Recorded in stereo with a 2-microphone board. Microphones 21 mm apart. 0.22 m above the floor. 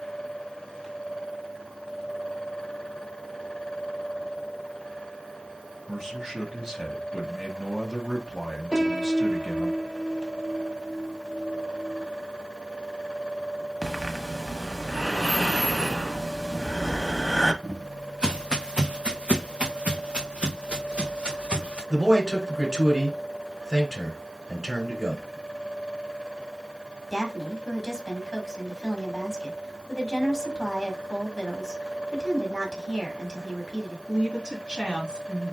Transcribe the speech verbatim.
Mercer shook his head, but made no other reply until he stood again. The boy took the gratuity, thanked her, and turned to go. Daphne, who had just been coaxed into filling a basket with a generous supply of cold victuals, pretended not to hear until he repeated it. Leave it to chance and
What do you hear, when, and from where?
5.9 s a man speaking: 20° right (ahead or behind), 1.1 m
8.7 s a piano: 40° right (ahead or behind), 1.5 m
13.8 s breathing: 10° right (ahead or behind), 0.7 m
17.6 s footsteps: 30° right (ahead or behind), 1.2 m; by 21.8 s 60° right (ahead or behind), 2 m
21.9 s a man speaking: 25° right (ahead or behind), 2 m
27.1 s a woman speaking: 15° right (ahead or behind), 1.5 m
34.1 s a woman speaking: 35° right (ahead or behind), 2 m